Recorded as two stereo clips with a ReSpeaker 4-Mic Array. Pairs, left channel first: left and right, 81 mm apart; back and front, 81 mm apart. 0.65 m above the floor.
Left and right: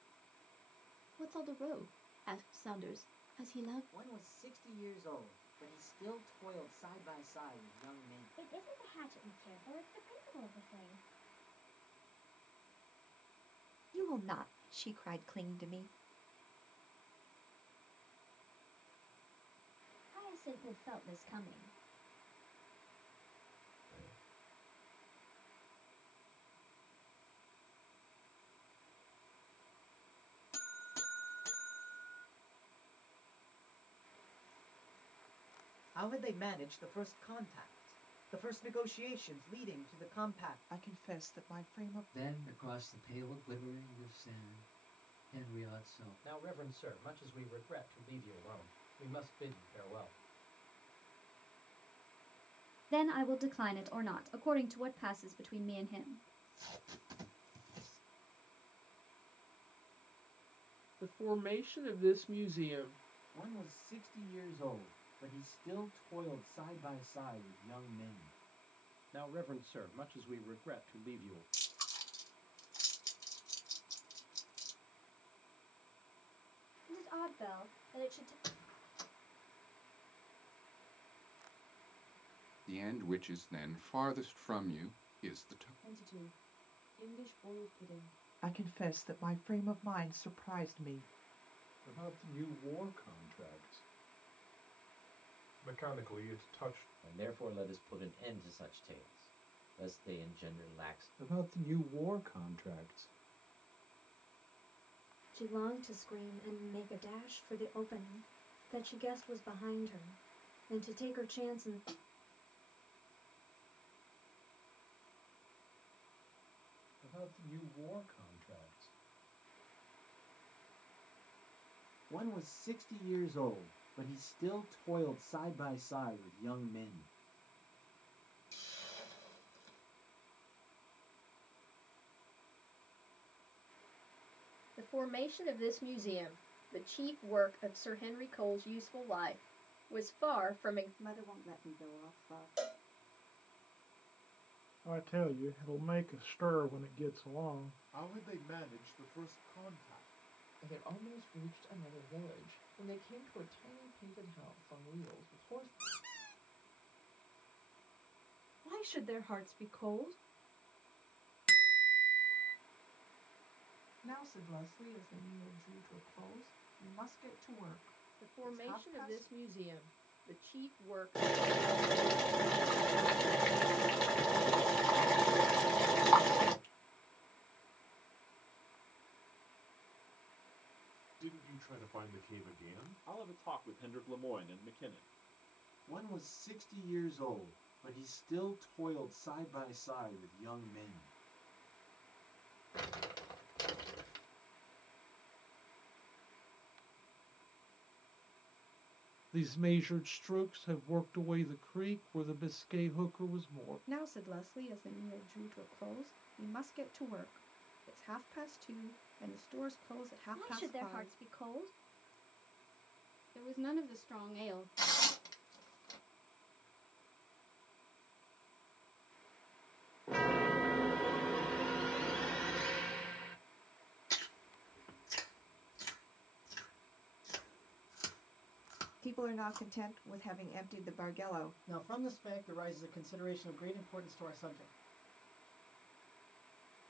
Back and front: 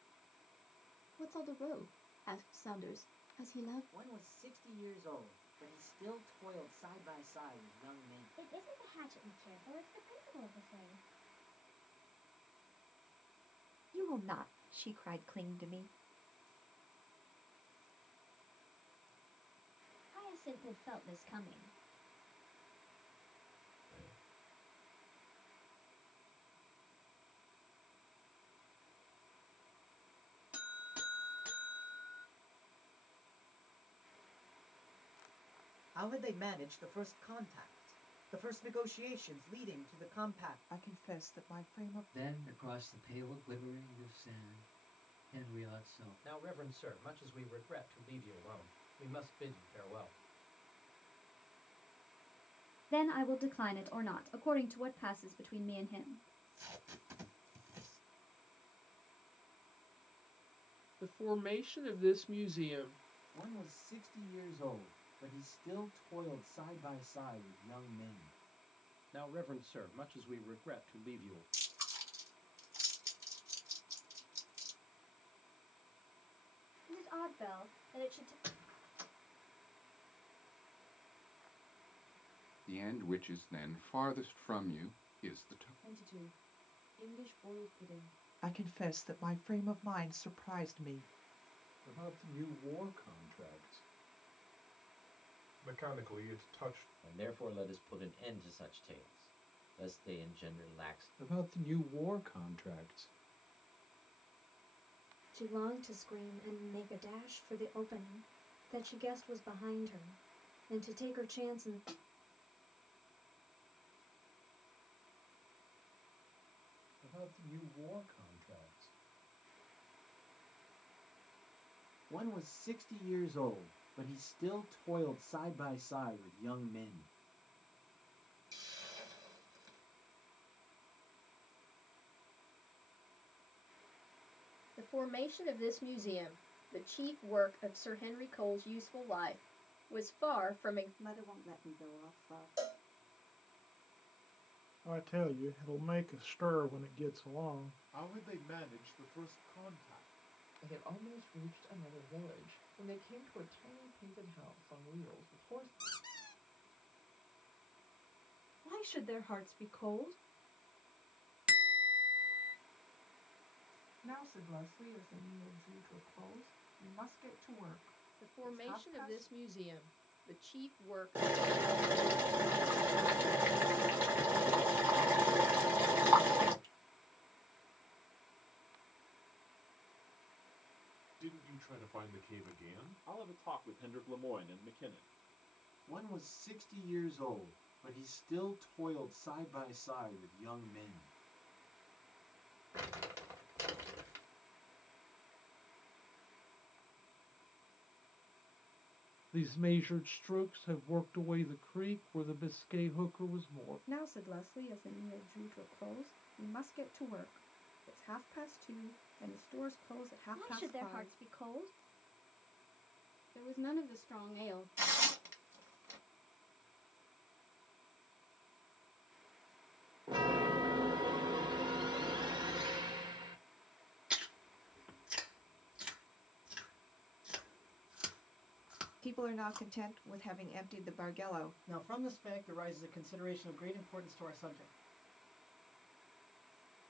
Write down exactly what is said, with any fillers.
"What's on the road?" asked Saunders, as he loved. One was sixty years old, but he still toiled side by side with young men. It isn't the hatchet we care for, it's the principle of the thing. "You will not," she cried, clinging to me. Hyacinth had felt this coming. How had they managed the first contact, the first negotiations leading to the compact? I confess that my frame of... Then, across the pale glimmering of sand, Henriot saw. Now, Reverend Sir, much as we regret to leave you alone, we must bid you farewell. Then I will decline it or not, according to what passes between me and him. The formation of this museum. One was sixty years old, but he still toiled side by side with young men. Now, Reverend Sir, much as we regret to leave you. It is odd, Belle, that it should... The end which is then farthest from you is the toe. twenty-two. English boiled pudding. I confess that my frame of mind surprised me. About the new war contracts. Mechanically, it's touched. And therefore let us put an end to such tales, lest they engender lax. About the new war contracts. She longed to scream and make a dash for the opening that she guessed was behind her, and to take her chance and... About the new war contracts. One was sixty years old, but he still toiled side by side with young men. The formation of this museum, the chief work of Sir Henry Cole's useful life, was far from a... Mother won't let me go off, Love. I tell you, it'll make a stir when it gets along. How had they managed the first contact? They had almost reached another village when they came to a tiny painted house on wheels with horse... Why should their hearts be cold? Now, said Leslie, as the meal drew to a close, we must get to work. The formation of this museum, the chief work... Didn't you try to find the cave again? I'll have a talk with Hendrik Lemoyne and McKinnon. One was sixty years old, but he still toiled side by side with young men. These measured strokes have worked away the creek where the Biscay hooker was moored. Now, said Leslie, as the meal drew to a close, we must get to work. It's half past two, and the stores close at half Why past five. Why should their hearts be cold? There was none of the strong ale. People are now content with having emptied the Bargello. Now, from this fact arises a consideration of great importance to our subject.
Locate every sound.
1.2 s a woman speaking: 160° right, 0.6 m
3.9 s a man speaking: 50° left, 1.4 m
8.4 s a woman speaking: 35° left, 1.4 m
13.9 s a woman speaking: 15° left, 0.5 m
20.1 s a woman speaking: 95° right, 0.9 m
23.9 s breathing: 75° left, 0.8 m
30.5 s a buzzer: 60° left, 1.1 m
36.0 s a man speaking: 40° left, 1.2 m
40.7 s a woman speaking: 170° left, 0.6 m
42.1 s a man speaking: 60° left, 1.8 m
46.2 s a man speaking: 100° left, 1.7 m
52.9 s a woman speaking: 170° right, 0.5 m
56.3 s tape being pulled: 55° right, 1.0 m
61.0 s a woman speaking: 70° right, 0.6 m
63.3 s a man speaking: 155° left, 1.1 m
69.1 s a man speaking: 60° right, 0.5 m
71.5 s chewing: 50° left, 1.5 m
76.9 s a woman speaking: 70° left, 1.6 m
78.4 s a squeak: 60° left, 0.8 m
82.7 s a man speaking: 165° right, 0.5 m
85.8 s a woman speaking: 70° left, 1.1 m
88.4 s a woman speaking: 110° left, 0.5 m
91.8 s a man speaking: 30° left, 1.3 m
95.6 s a man speaking: 40° left, 1.6 m
97.0 s a man speaking: 80° right, 0.9 m
101.2 s a man speaking: 90° right, 0.6 m
105.3 s a woman speaking: 35° left, 1.7 m
111.9 s a snare drum: 85° left, 1.5 m
117.0 s a man speaking: 20° left, 1.2 m
122.1 s a man speaking: 105° left, 0.8 m
128.5 s a hiss: 40° left, 1.5 m
134.8 s a woman speaking: 140° left, 0.8 m
141.0 s a woman speaking: 105° left, 1.2 m
142.6 s a cowbell: 10° right, 0.9 m
144.8 s a man speaking: 90° left, 0.5 m
147.9 s a man speaking: 115° left, 0.8 m
150.6 s a woman speaking: 70° left, 1.5 m
155.8 s a squeak: 160° left, 0.7 m
158.7 s a woman speaking: 135° right, 0.9 m
161.5 s a bell: 45° left, 0.6 m
164.0 s a woman speaking: 60° left, 1.6 m
168.2 s a woman speaking: 90° right, 0.6 m
171.2 s boiling: 25° left, 1.2 m
176.6 s a finger snap: 30° left, 1.4 m
181.2 s a man speaking: 65° right, 0.8 m
183.1 s a man speaking: 55° left, 1.0 m
185.9 s a man speaking: 100° left, 1.9 m
192.7 s crumpling: 55° left, 1.2 m
199.3 s a man speaking: 175° right, 0.5 m
203.9 s a woman speaking: straight behind, 0.7 m
210.3 s a woman speaking: 35° right, 0.7 m
213.3 s a woman speaking: 175° left, 0.7 m
214.8 s tearing paper: 60° left, 1.1 m
220.1 s a chime: 15° left, 0.8 m
224.1 s chewing: 75° left, 1.5 m
229.0 s a woman speaking: 110° left, 0.7 m
231.7 s a man speaking: 95° left, 1.9 m